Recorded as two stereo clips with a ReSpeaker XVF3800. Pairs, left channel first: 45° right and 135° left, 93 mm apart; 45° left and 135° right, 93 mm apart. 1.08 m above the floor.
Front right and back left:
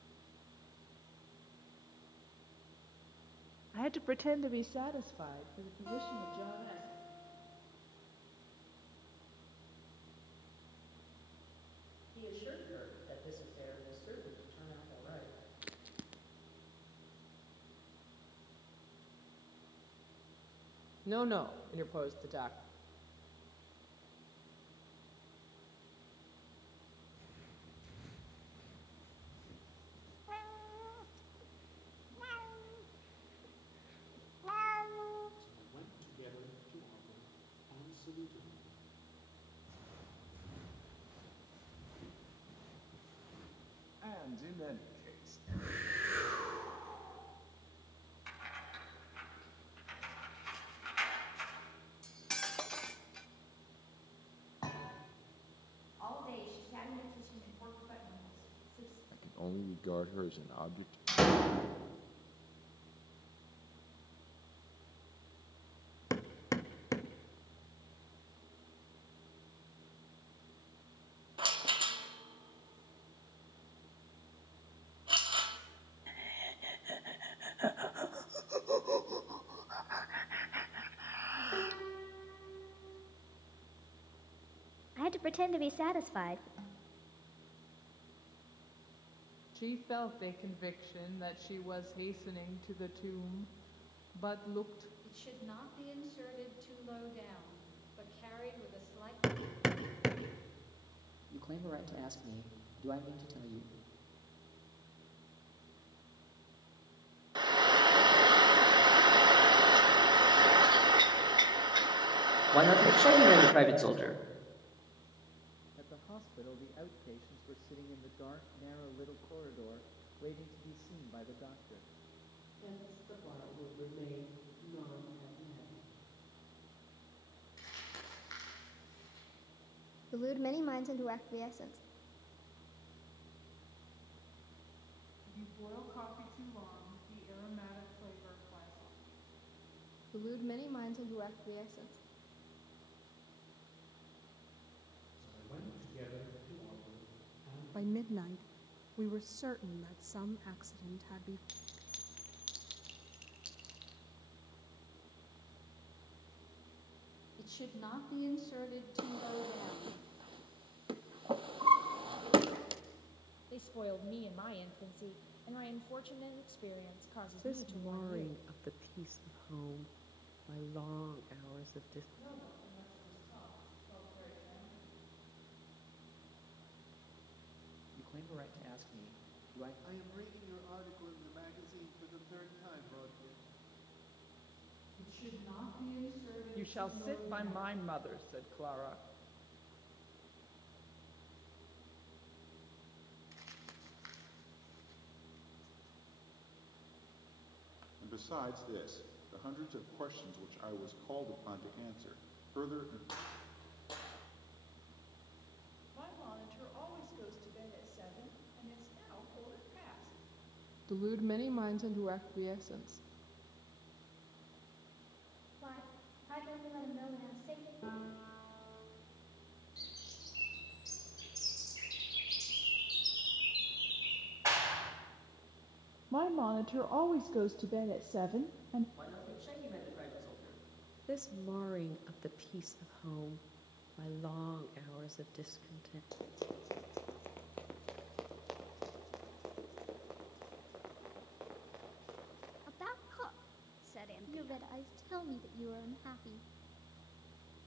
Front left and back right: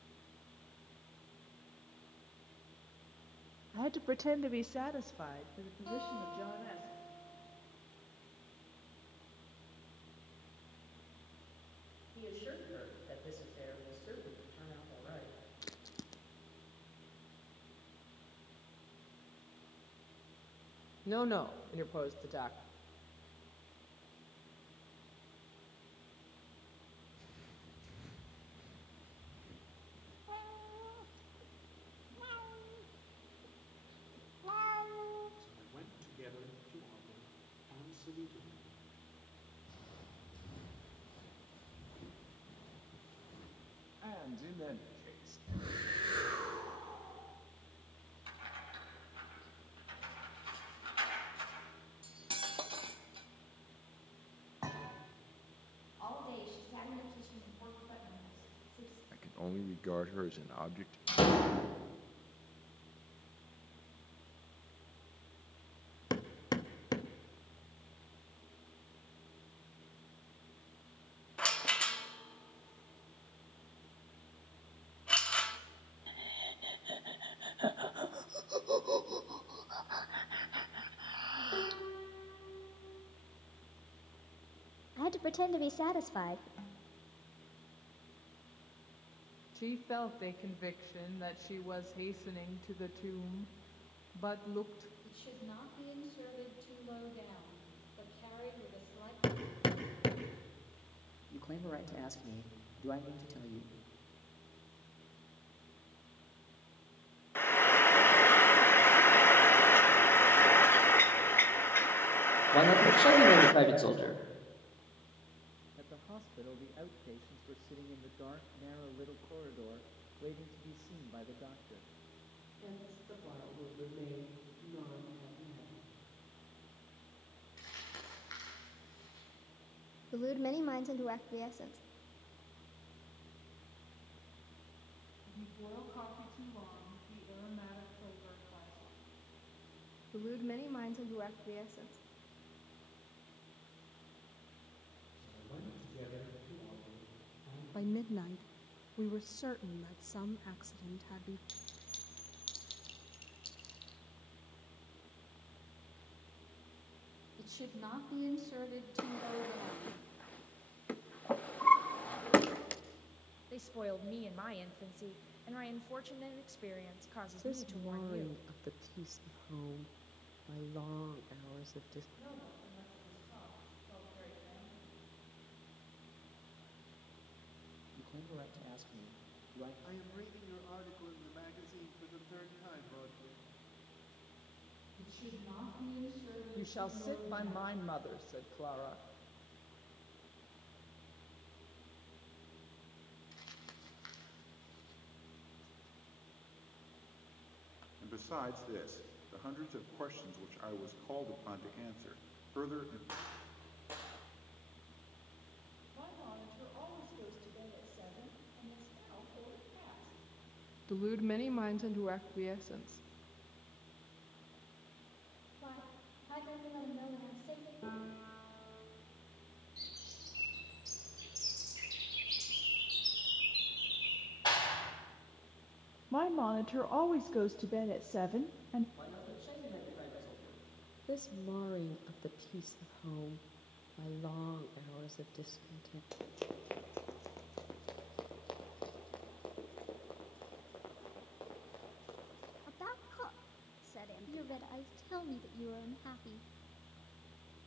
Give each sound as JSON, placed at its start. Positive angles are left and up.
{"t": 3.7, "sound": "a woman speaking", "azimuth_deg": -115, "distance_m": 0.7}
{"t": 5.9, "sound": "a guitar", "azimuth_deg": 20, "distance_m": 4.5}
{"t": 12.2, "sound": "a woman speaking", "azimuth_deg": -10, "distance_m": 7.0}
{"t": 15.6, "sound": "a crack", "azimuth_deg": 70, "distance_m": 0.5}
{"t": 21.1, "sound": "a woman speaking", "azimuth_deg": 90, "distance_m": 1.1}
{"t": 27.1, "sound": "footsteps", "azimuth_deg": 120, "distance_m": 1.1}
{"t": 30.3, "sound": "a cat meowing", "azimuth_deg": -145, "distance_m": 0.8}
{"t": 35.4, "sound": "a man speaking", "azimuth_deg": -55, "distance_m": 3.5}
{"t": 39.6, "sound": "footsteps", "azimuth_deg": 75, "distance_m": 3.0}
{"t": 44.0, "sound": "a man speaking", "azimuth_deg": 180, "distance_m": 1.7}
{"t": 45.5, "sound": "a whoosh", "azimuth_deg": -160, "distance_m": 6.5}
{"t": 48.3, "sound": "keys jangling", "azimuth_deg": -140, "distance_m": 6.5}
{"t": 52.0, "sound": "cutlery clinking", "azimuth_deg": -130, "distance_m": 1.1}
{"t": 54.6, "sound": "a thud", "azimuth_deg": -85, "distance_m": 4.0}
{"t": 56.0, "sound": "a woman speaking", "azimuth_deg": 15, "distance_m": 8.0}
{"t": 59.1, "sound": "a man speaking", "azimuth_deg": -35, "distance_m": 0.5}
{"t": 61.1, "sound": "a door slam", "azimuth_deg": 40, "distance_m": 3.5}
{"t": 66.1, "sound": "hammering", "azimuth_deg": 5, "distance_m": 0.8}
{"t": 71.4, "sound": "a rattle", "azimuth_deg": 125, "distance_m": 1.0}
{"t": 76.1, "sound": "laughter", "azimuth_deg": -165, "distance_m": 0.8}
{"t": 81.5, "sound": "a piano", "azimuth_deg": 20, "distance_m": 2.5}
{"t": 85.0, "sound": "a woman speaking", "azimuth_deg": 65, "distance_m": 0.8}
{"t": 86.6, "sound": "a snare drum", "azimuth_deg": 100, "distance_m": 1.4}
{"t": 89.5, "sound": "a woman speaking", "azimuth_deg": -5, "distance_m": 1.3}
{"t": 95.0, "sound": "a woman speaking", "azimuth_deg": 40, "distance_m": 4.0}
{"t": 99.2, "sound": "hammering", "azimuth_deg": 50, "distance_m": 1.9}
{"t": 101.3, "sound": "a man speaking", "azimuth_deg": 100, "distance_m": 2.0}
{"t": 107.3, "sound": "frying", "azimuth_deg": 110, "distance_m": 0.7}
{"t": 112.5, "sound": "a man speaking", "azimuth_deg": 35, "distance_m": 2.5}
{"t": 115.8, "sound": "a man speaking", "azimuth_deg": -85, "distance_m": 1.1}
{"t": 122.6, "sound": "a woman speaking", "azimuth_deg": -80, "distance_m": 4.5}
{"t": 127.6, "sound": "crumpling", "azimuth_deg": 0, "distance_m": 9.5}
{"t": 130.1, "sound": "a woman speaking", "azimuth_deg": 0, "distance_m": 0.9}
{"t": 135.3, "sound": "a woman speaking", "azimuth_deg": 15, "distance_m": 3.0}
{"t": 140.1, "sound": "a woman speaking", "azimuth_deg": -15, "distance_m": 1.3}
{"t": 145.2, "sound": "a man speaking", "azimuth_deg": 25, "distance_m": 6.5}
{"t": 147.7, "sound": "a woman speaking", "azimuth_deg": 90, "distance_m": 0.6}
{"t": 151.5, "sound": "a clink", "azimuth_deg": 55, "distance_m": 1.8}
{"t": 157.4, "sound": "a woman speaking", "azimuth_deg": -85, "distance_m": 2.5}
{"t": 159.0, "sound": "a drawer", "azimuth_deg": 120, "distance_m": 1.0}
{"t": 163.5, "sound": "a woman speaking", "azimuth_deg": -45, "distance_m": 1.1}
{"t": 167.4, "sound": "a woman speaking", "azimuth_deg": -170, "distance_m": 0.6}
{"t": 172.2, "sound": "a woman speaking", "azimuth_deg": -25, "distance_m": 6.0}
{"t": 177.9, "sound": "a man speaking", "azimuth_deg": -150, "distance_m": 2.5}
{"t": 179.8, "sound": "a man speaking", "azimuth_deg": 95, "distance_m": 2.5}
{"t": 185.0, "sound": "a woman speaking", "azimuth_deg": -90, "distance_m": 8.5}
{"t": 186.6, "sound": "a woman speaking", "azimuth_deg": 65, "distance_m": 1.1}
{"t": 193.3, "sound": "crumpling", "azimuth_deg": 85, "distance_m": 2.0}
{"t": 198.0, "sound": "a man speaking", "azimuth_deg": 165, "distance_m": 2.0}
{"t": 203.1, "sound": "a gunshot", "azimuth_deg": -70, "distance_m": 9.5}
{"t": 205.9, "sound": "a woman speaking", "azimuth_deg": -140, "distance_m": 5.0}
{"t": 210.9, "sound": "a woman speaking", "azimuth_deg": 120, "distance_m": 0.9}
{"t": 215.6, "sound": "a woman speaking", "azimuth_deg": 65, "distance_m": 7.5}
{"t": 217.8, "sound": "a piano", "azimuth_deg": 0, "distance_m": 8.0}
{"t": 219.8, "sound": "a bird", "azimuth_deg": -90, "distance_m": 5.0}
{"t": 224.4, "sound": "a clap", "azimuth_deg": 75, "distance_m": 4.0}
{"t": 226.1, "sound": "a woman speaking", "azimuth_deg": 120, "distance_m": 0.7}
{"t": 228.9, "sound": "a man speaking", "azimuth_deg": 45, "distance_m": 9.5}
{"t": 231.1, "sound": "a woman speaking", "azimuth_deg": 55, "distance_m": 1.2}
{"t": 236.1, "sound": "running footsteps", "azimuth_deg": -55, "distance_m": 1.5}
{"t": 242.7, "sound": "a woman speaking", "azimuth_deg": 45, "distance_m": 0.8}
{"t": 244.3, "sound": "a woman speaking", "azimuth_deg": 90, "distance_m": 0.7}